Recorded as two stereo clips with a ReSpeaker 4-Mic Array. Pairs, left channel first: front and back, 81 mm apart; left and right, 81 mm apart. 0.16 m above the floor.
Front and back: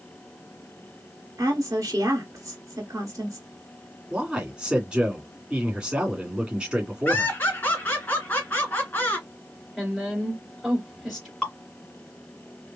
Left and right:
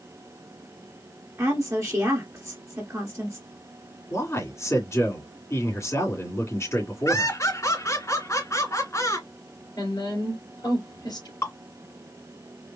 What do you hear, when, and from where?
1.4 s a woman speaking: 145° right, 1.7 m
4.1 s a man speaking: 110° left, 1.9 m
7.0 s laughter: 60° left, 2.5 m
9.8 s a woman speaking: 85° left, 3 m
11.4 s dripping: 75° left, 1.9 m